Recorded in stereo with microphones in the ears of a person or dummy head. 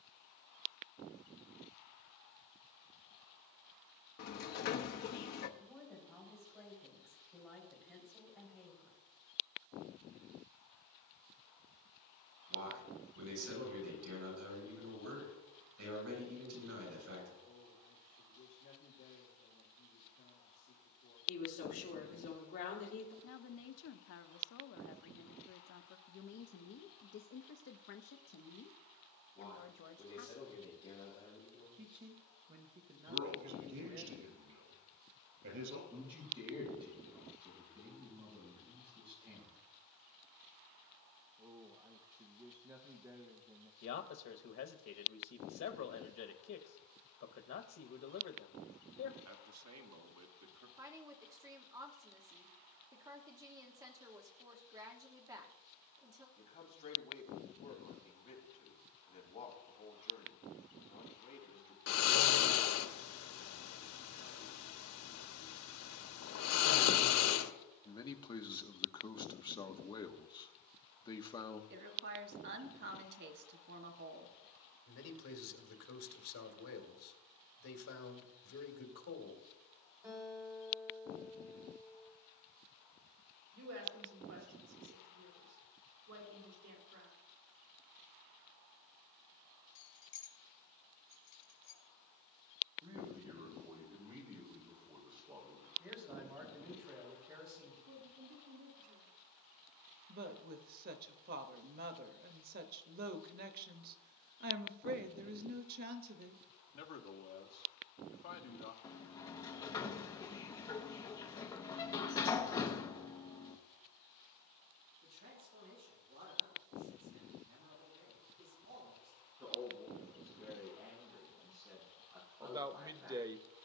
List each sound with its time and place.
4.2 s a sliding door: 50° left (ahead or behind), 0.9 m
5.6 s a woman speaking: 10° right (ahead or behind), 4.5 m
12.5 s a man speaking: 85° right, 6.5 m
17.4 s a man speaking: 45° left (ahead or behind), 2 m
21.3 s a woman speaking: 45° left (ahead or behind), 3.5 m
23.2 s a woman speaking: 65° left (ahead or behind), 0.7 m
26.1 s a woman speaking: 50° left (ahead or behind), 0.6 m
29.4 s a man speaking: 20° left (ahead or behind), 4.5 m
31.8 s a man speaking: 30° right (ahead or behind), 0.8 m
33.1 s a man speaking: 65° right (ahead or behind), 4 m
35.9 s a man speaking: 35° right (ahead or behind), 6.5 m
41.4 s a man speaking: 25° right (ahead or behind), 0.6 m
43.8 s a man speaking: 65° left (ahead or behind), 0.9 m
49.2 s a man speaking: 85° right, 1.2 m
50.8 s a woman speaking: 25° right (ahead or behind), 1.2 m
56.4 s a man speaking: 30° left (ahead or behind), 3.5 m
61.9 s snoring: 85° left, 1.2 m
67.8 s a man speaking: 15° left (ahead or behind), 0.9 m
71.7 s a woman speaking: 50° right (ahead or behind), 1.4 m
74.9 s a man speaking: 80° left, 2.0 m
80.0 s a guitar: 25° right (ahead or behind), 4.5 m
83.5 s a woman speaking: 80° right, 3.5 m
89.8 s keys jangling: 55° left (ahead or behind), 1.3 m
92.8 s a man speaking: 35° right (ahead or behind), 4 m
95.8 s a man speaking: 25° right (ahead or behind), 4 m
97.9 s a woman speaking: 70° right (ahead or behind), 3 m
100.1 s a woman speaking: 45° right (ahead or behind), 0.9 m
106.7 s a man speaking: 50° left (ahead or behind), 1.8 m
108.8 s a sliding door: 15° left (ahead or behind), 1.0 m
115.0 s a man speaking: 60° right (ahead or behind), 7 m
119.4 s a man speaking: 20° right (ahead or behind), 6.5 m
122.4 s a man speaking: 10° right (ahead or behind), 0.6 m